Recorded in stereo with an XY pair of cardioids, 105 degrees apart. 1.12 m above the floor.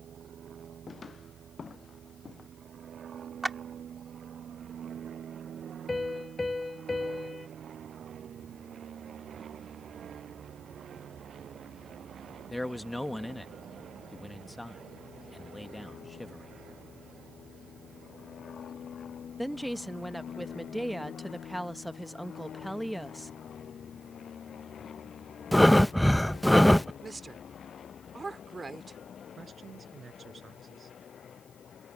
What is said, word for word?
There was no one in it. He went inside and lay down, shivering. Then Jason went up with Medea to the palace of his uncle Peleus. Mister Arkwright. Questions and exercises.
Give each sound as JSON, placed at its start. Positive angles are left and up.
{"t": 0.9, "sound": "footsteps", "azimuth_deg": 35}
{"t": 3.4, "sound": "a clap", "azimuth_deg": -15}
{"t": 5.9, "sound": "a piano", "azimuth_deg": 20}
{"t": 12.5, "sound": "a man speaking", "azimuth_deg": 10}
{"t": 19.4, "sound": "a woman speaking", "azimuth_deg": 0}
{"t": 25.5, "sound": "breathing", "azimuth_deg": 5}
{"t": 27.0, "sound": "a woman speaking", "azimuth_deg": -25}
{"t": 29.4, "sound": "a man speaking", "azimuth_deg": -35}